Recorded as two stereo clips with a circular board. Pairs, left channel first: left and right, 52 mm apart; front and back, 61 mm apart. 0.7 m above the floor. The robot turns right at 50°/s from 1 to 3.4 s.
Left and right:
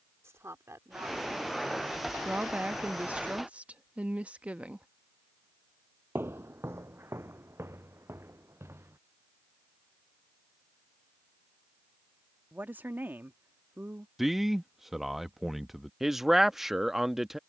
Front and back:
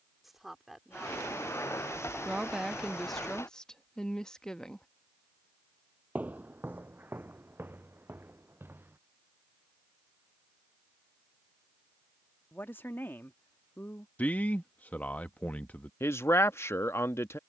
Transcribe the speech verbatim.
pop that back. Draw back in distrust and misgiving. What is her name? Who? See, said I, pointing to the... His rapture on detection.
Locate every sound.
0.2 s a woman speaking: 90° right; by 2.1 s 35° right
2.2 s a woman speaking: 120° right; by 4.9 s 65° right
6.2 s footsteps: 120° right; by 9.0 s 125° right
12.5 s a woman speaking: 45° right
14.2 s a man speaking: 10° right
16.0 s a man speaking: 10° right